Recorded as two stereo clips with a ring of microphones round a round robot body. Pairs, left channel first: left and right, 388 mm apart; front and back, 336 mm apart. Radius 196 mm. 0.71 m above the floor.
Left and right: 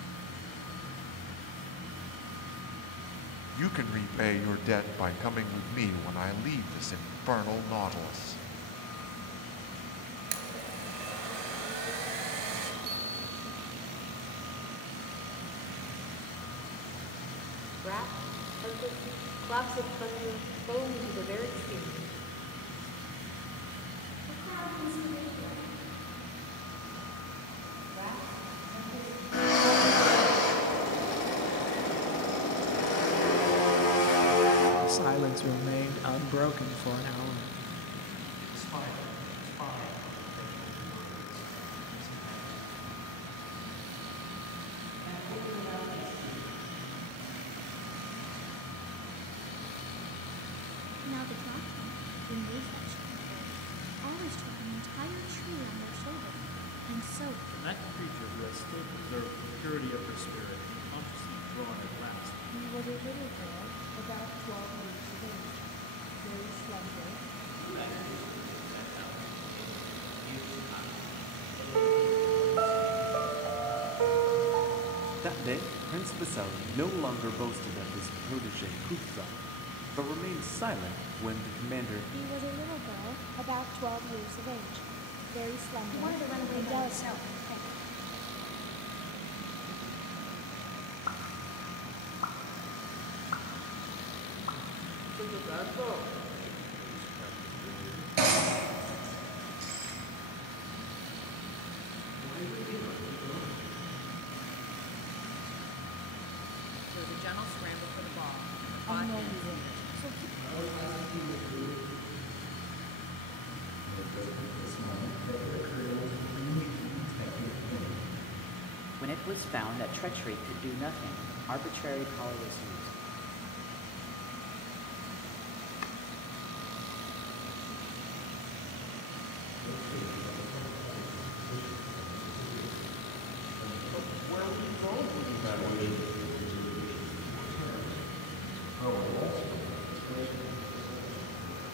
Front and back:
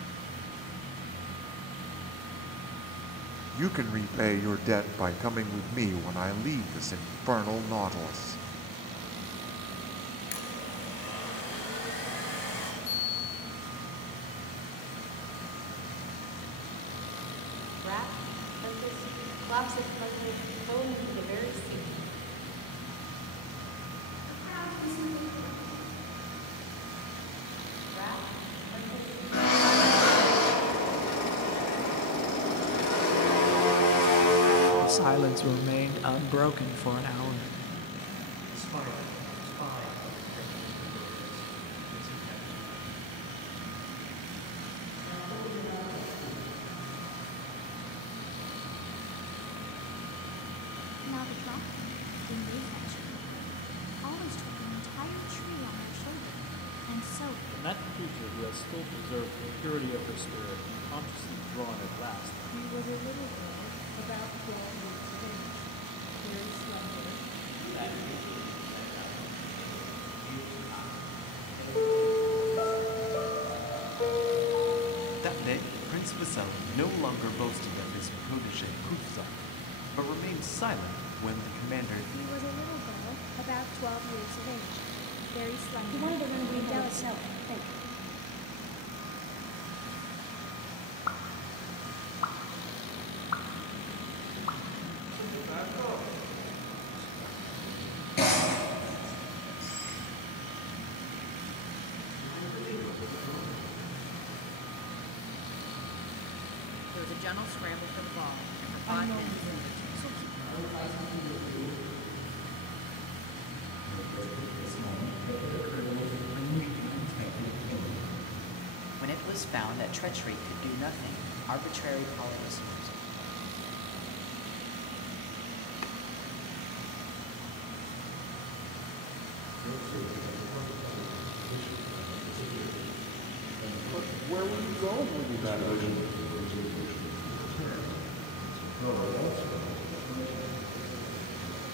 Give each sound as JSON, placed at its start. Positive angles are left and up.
{"t": 3.5, "sound": "a man speaking", "azimuth_deg": 100, "distance_m": 0.8}
{"t": 10.3, "sound": "a blender", "azimuth_deg": -65, "distance_m": 3.0}
{"t": 12.8, "sound": "a bicycle bell", "azimuth_deg": -60, "distance_m": 9.0}
{"t": 17.8, "sound": "a woman speaking", "azimuth_deg": 175, "distance_m": 2.0}
{"t": 24.3, "sound": "a woman speaking", "azimuth_deg": -10, "distance_m": 9.0}
{"t": 27.9, "sound": "a woman speaking", "azimuth_deg": -15, "distance_m": 5.5}
{"t": 29.3, "sound": "a drill", "azimuth_deg": 35, "distance_m": 7.0}
{"t": 34.8, "sound": "a woman speaking", "azimuth_deg": 35, "distance_m": 0.8}
{"t": 38.5, "sound": "a man speaking", "azimuth_deg": 125, "distance_m": 5.0}
{"t": 45.0, "sound": "a man speaking", "azimuth_deg": -60, "distance_m": 6.5}
{"t": 51.0, "sound": "a woman speaking", "azimuth_deg": -30, "distance_m": 0.9}
{"t": 57.5, "sound": "a man speaking", "azimuth_deg": 65, "distance_m": 1.3}
{"t": 62.5, "sound": "a woman speaking", "azimuth_deg": 25, "distance_m": 1.1}
{"t": 67.5, "sound": "a man speaking", "azimuth_deg": -40, "distance_m": 3.5}
{"t": 71.7, "sound": "a piano", "azimuth_deg": -75, "distance_m": 1.8}
{"t": 75.2, "sound": "a man speaking", "azimuth_deg": -5, "distance_m": 1.0}
{"t": 82.1, "sound": "a woman speaking", "azimuth_deg": -25, "distance_m": 0.6}
{"t": 85.9, "sound": "a woman speaking", "azimuth_deg": 115, "distance_m": 1.8}
{"t": 91.1, "sound": "a pop", "azimuth_deg": 35, "distance_m": 1.3}
{"t": 95.1, "sound": "a man speaking", "azimuth_deg": -175, "distance_m": 3.0}
{"t": 98.2, "sound": "breaking glass", "azimuth_deg": -65, "distance_m": 8.5}
{"t": 102.2, "sound": "a man speaking", "azimuth_deg": 5, "distance_m": 7.0}
{"t": 106.9, "sound": "a woman speaking", "azimuth_deg": 40, "distance_m": 0.9}
{"t": 108.9, "sound": "a woman speaking", "azimuth_deg": -165, "distance_m": 0.8}
{"t": 110.4, "sound": "a man speaking", "azimuth_deg": -35, "distance_m": 6.0}
{"t": 113.9, "sound": "a man speaking", "azimuth_deg": 35, "distance_m": 5.0}
{"t": 119.0, "sound": "a man speaking", "azimuth_deg": 5, "distance_m": 1.3}
{"t": 125.8, "sound": "chopping", "azimuth_deg": 75, "distance_m": 0.8}
{"t": 129.6, "sound": "a man speaking", "azimuth_deg": 145, "distance_m": 3.5}
{"t": 133.9, "sound": "a man speaking", "azimuth_deg": 105, "distance_m": 1.6}
{"t": 135.4, "sound": "a man speaking", "azimuth_deg": 50, "distance_m": 5.5}
{"t": 139.9, "sound": "a man speaking", "azimuth_deg": -85, "distance_m": 6.5}